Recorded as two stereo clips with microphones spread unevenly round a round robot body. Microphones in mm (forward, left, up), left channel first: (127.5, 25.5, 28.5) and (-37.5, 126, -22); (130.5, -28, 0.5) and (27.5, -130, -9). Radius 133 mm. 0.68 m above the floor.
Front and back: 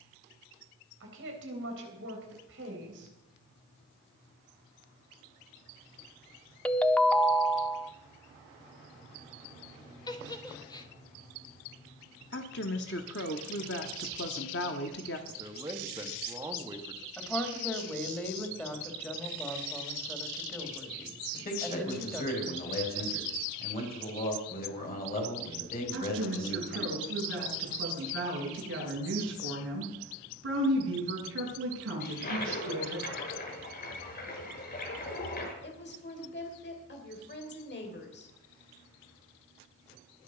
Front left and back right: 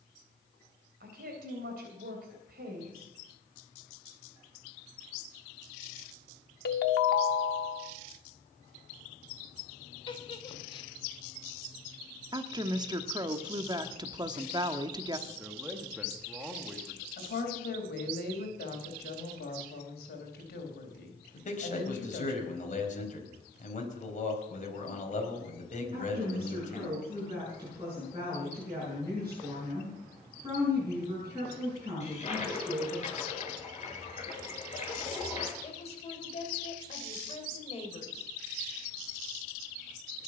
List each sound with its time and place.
1.0 s a woman speaking: 175° right, 3.5 m
6.7 s a ringtone: 60° left, 0.9 m
10.1 s a giggle: 45° left, 1.3 m
12.3 s a woman speaking: 80° right, 1.2 m
15.3 s a man speaking: 155° left, 1.2 m
17.2 s a woman speaking: 50° left, 3.5 m
21.3 s a man speaking: 15° left, 4.5 m
25.9 s a woman speaking: 150° left, 7 m
32.0 s a toilet flushing: 5° left, 9 m
35.6 s a woman speaking: straight ahead, 3 m